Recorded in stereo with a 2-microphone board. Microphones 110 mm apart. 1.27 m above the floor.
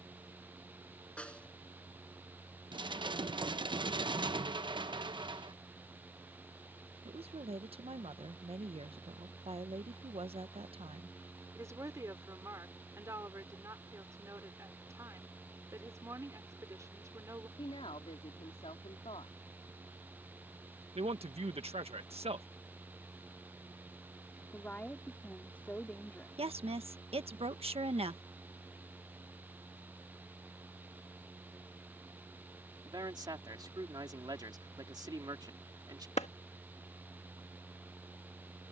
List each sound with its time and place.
1.2 s a snare drum: 10° left (ahead or behind)
2.7 s dishes clattering: 45° right (ahead or behind)
7.0 s a woman speaking: 60° right (ahead or behind)
11.6 s a woman speaking: 30° right (ahead or behind)
17.6 s a woman speaking: 60° left (ahead or behind)
20.9 s a man speaking: 65° right (ahead or behind)
24.5 s a woman speaking: 15° left (ahead or behind)
26.4 s a woman speaking: 60° right (ahead or behind)
32.9 s a man speaking: 40° right (ahead or behind)
36.2 s a clap: 80° left